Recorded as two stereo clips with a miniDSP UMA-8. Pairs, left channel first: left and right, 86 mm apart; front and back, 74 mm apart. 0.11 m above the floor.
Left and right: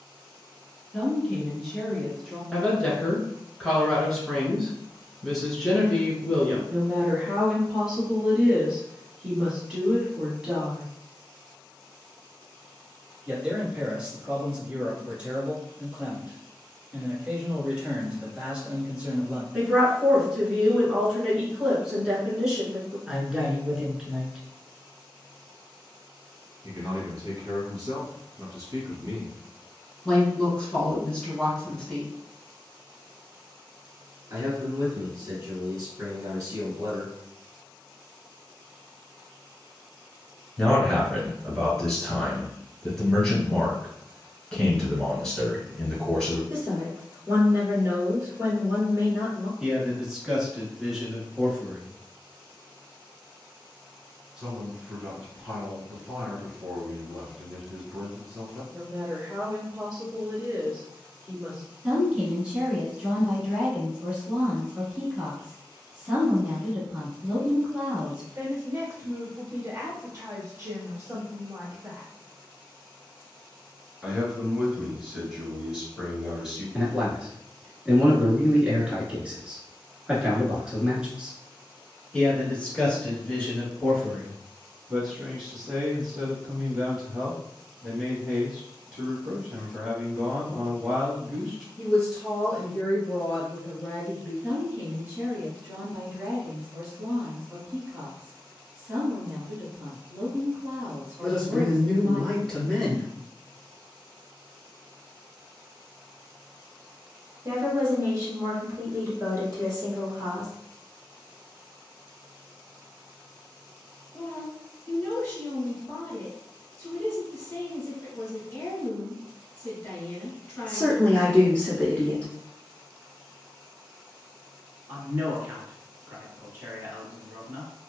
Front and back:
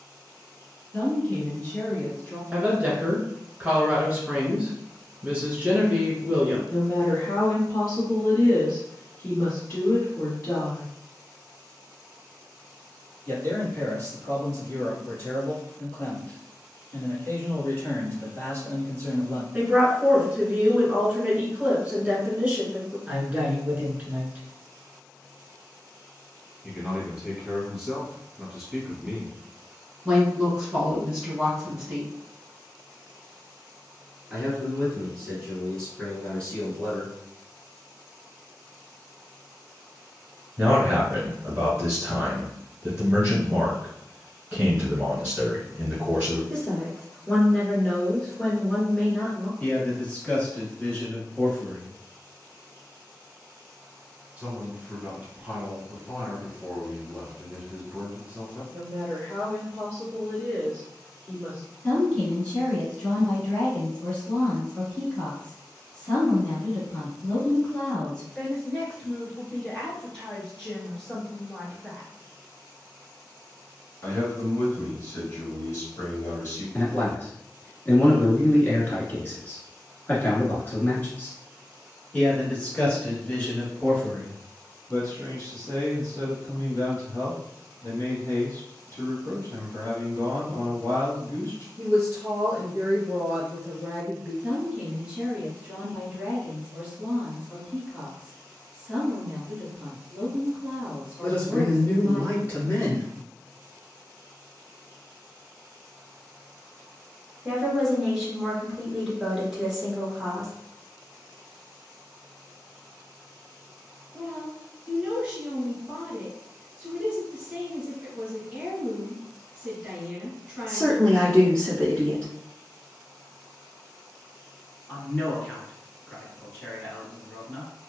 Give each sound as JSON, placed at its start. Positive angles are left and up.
{"t": 0.9, "sound": "a woman speaking", "azimuth_deg": 10, "distance_m": 1.4}
{"t": 2.5, "sound": "a woman speaking", "azimuth_deg": 170, "distance_m": 1.4}
{"t": 6.7, "sound": "a woman speaking", "azimuth_deg": -15, "distance_m": 1.6}
{"t": 13.2, "sound": "a man speaking", "azimuth_deg": -25, "distance_m": 1.9}
{"t": 19.5, "sound": "a woman speaking", "azimuth_deg": -150, "distance_m": 1.5}
{"t": 23.1, "sound": "a man speaking", "azimuth_deg": -165, "distance_m": 1.1}
{"t": 26.6, "sound": "a man speaking", "azimuth_deg": -95, "distance_m": 1.8}
{"t": 30.1, "sound": "a woman speaking", "azimuth_deg": 135, "distance_m": 1.5}
{"t": 34.3, "sound": "a man speaking", "azimuth_deg": -75, "distance_m": 2.0}
{"t": 40.6, "sound": "a man speaking", "azimuth_deg": 150, "distance_m": 1.3}
{"t": 46.5, "sound": "a woman speaking", "azimuth_deg": -55, "distance_m": 1.9}
{"t": 49.6, "sound": "a man speaking", "azimuth_deg": -15, "distance_m": 1.1}
{"t": 54.4, "sound": "a man speaking", "azimuth_deg": -155, "distance_m": 1.3}
{"t": 58.7, "sound": "a woman speaking", "azimuth_deg": -25, "distance_m": 1.9}
{"t": 61.8, "sound": "a woman speaking", "azimuth_deg": -40, "distance_m": 1.2}
{"t": 68.3, "sound": "a woman speaking", "azimuth_deg": -75, "distance_m": 1.6}
{"t": 74.0, "sound": "a man speaking", "azimuth_deg": -5, "distance_m": 1.5}
{"t": 76.7, "sound": "a man speaking", "azimuth_deg": -25, "distance_m": 1.2}
{"t": 82.1, "sound": "a man speaking", "azimuth_deg": 45, "distance_m": 1.1}
{"t": 84.9, "sound": "a man speaking", "azimuth_deg": -10, "distance_m": 1.5}
{"t": 91.8, "sound": "a woman speaking", "azimuth_deg": 150, "distance_m": 1.3}
{"t": 94.4, "sound": "a woman speaking", "azimuth_deg": -125, "distance_m": 1.6}
{"t": 101.2, "sound": "a man speaking", "azimuth_deg": 15, "distance_m": 1.6}
{"t": 107.5, "sound": "a woman speaking", "azimuth_deg": -90, "distance_m": 1.5}
{"t": 114.1, "sound": "a woman speaking", "azimuth_deg": 125, "distance_m": 1.2}
{"t": 120.7, "sound": "a woman speaking", "azimuth_deg": 60, "distance_m": 1.7}
{"t": 124.9, "sound": "a man speaking", "azimuth_deg": -65, "distance_m": 1.5}